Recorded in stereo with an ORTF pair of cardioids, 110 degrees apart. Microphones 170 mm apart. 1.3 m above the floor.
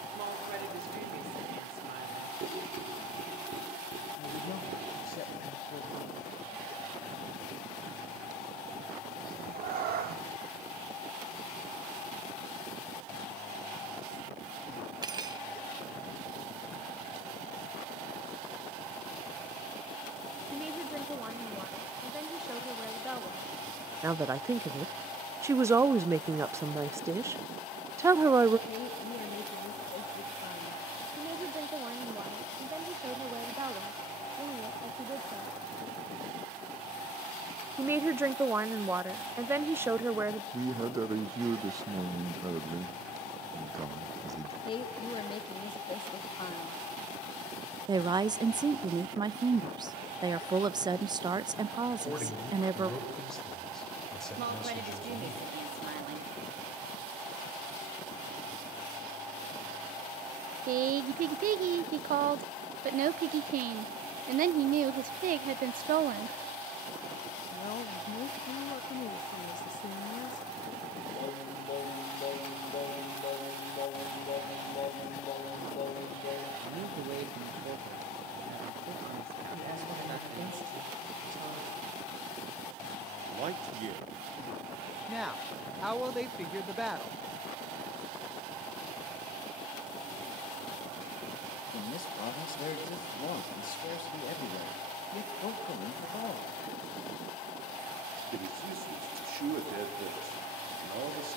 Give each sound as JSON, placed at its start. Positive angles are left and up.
{"t": 0.1, "sound": "a woman speaking", "azimuth_deg": -70, "distance_m": 4.0}
{"t": 2.4, "sound": "tapping", "azimuth_deg": -55, "distance_m": 5.5}
{"t": 4.2, "sound": "a woman speaking", "azimuth_deg": 55, "distance_m": 3.0}
{"t": 9.2, "sound": "a cat meowing", "azimuth_deg": -65, "distance_m": 1.8}
{"t": 15.0, "sound": "cutlery clinking", "azimuth_deg": -25, "distance_m": 1.3}
{"t": 20.5, "sound": "a woman speaking", "azimuth_deg": -5, "distance_m": 2.0}
{"t": 24.0, "sound": "a woman speaking", "azimuth_deg": -15, "distance_m": 0.5}
{"t": 28.7, "sound": "a woman speaking", "azimuth_deg": 55, "distance_m": 2.5}
{"t": 31.2, "sound": "a woman speaking", "azimuth_deg": -20, "distance_m": 1.0}
{"t": 37.8, "sound": "a woman speaking", "azimuth_deg": -15, "distance_m": 0.7}
{"t": 40.5, "sound": "a man speaking", "azimuth_deg": -20, "distance_m": 1.2}
{"t": 44.6, "sound": "a woman speaking", "azimuth_deg": 30, "distance_m": 2.5}
{"t": 47.9, "sound": "a woman speaking", "azimuth_deg": -25, "distance_m": 0.8}
{"t": 51.9, "sound": "a man speaking", "azimuth_deg": 5, "distance_m": 6.5}
{"t": 54.4, "sound": "a woman speaking", "azimuth_deg": -70, "distance_m": 2.5}
{"t": 60.7, "sound": "a woman speaking", "azimuth_deg": -55, "distance_m": 0.7}
{"t": 67.5, "sound": "a woman speaking", "azimuth_deg": 50, "distance_m": 0.8}
{"t": 71.2, "sound": "singing", "azimuth_deg": 50, "distance_m": 2.5}
{"t": 76.6, "sound": "a man speaking", "azimuth_deg": -70, "distance_m": 0.8}
{"t": 79.5, "sound": "a woman speaking", "azimuth_deg": -50, "distance_m": 5.0}
{"t": 83.3, "sound": "a man speaking", "azimuth_deg": -45, "distance_m": 0.6}
{"t": 85.1, "sound": "a woman speaking", "azimuth_deg": 0, "distance_m": 0.5}
{"t": 91.7, "sound": "a man speaking", "azimuth_deg": 55, "distance_m": 3.0}
{"t": 98.3, "sound": "a man speaking", "azimuth_deg": -65, "distance_m": 3.5}